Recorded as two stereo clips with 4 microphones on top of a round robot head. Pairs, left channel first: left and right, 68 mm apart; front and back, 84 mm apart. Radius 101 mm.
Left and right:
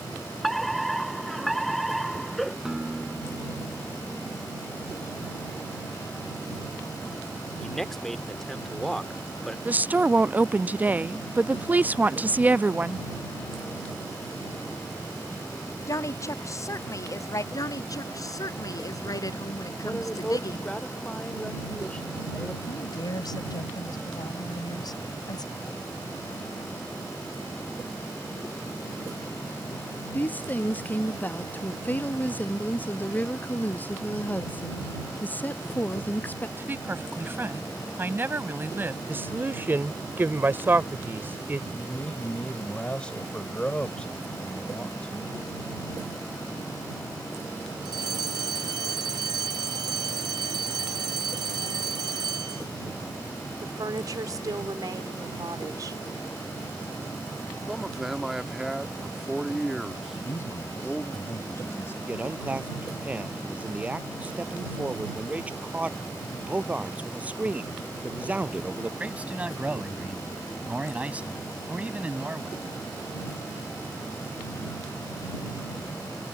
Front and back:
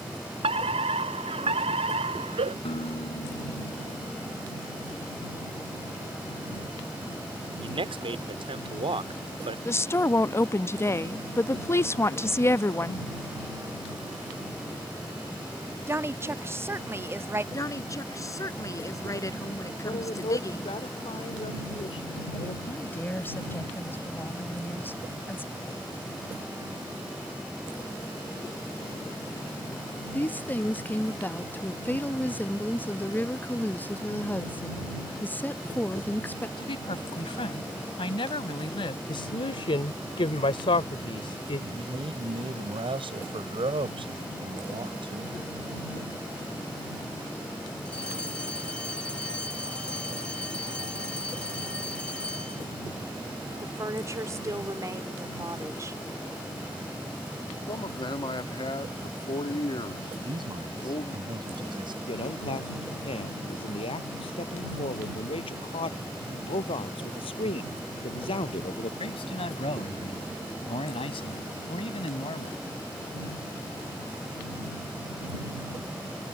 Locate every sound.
0.4 s a fire alarm: straight behind
2.6 s a guitar: 5° right
7.6 s a man speaking: 175° left
9.7 s a woman speaking: 35° right
15.9 s a woman speaking: 125° left
17.5 s a woman speaking: 55° left
19.8 s a woman speaking: 15° left
22.7 s a woman speaking: 65° left
30.1 s a woman speaking: 50° left
36.6 s a woman speaking: 30° right
39.1 s a man speaking: 30° right
41.7 s a man speaking: 165° left
47.9 s a fire alarm: 75° right
53.6 s a woman speaking: 125° right
57.7 s a man speaking: 5° right
60.1 s a man speaking: 150° left
62.1 s a man speaking: 20° right
69.0 s a man speaking: 20° right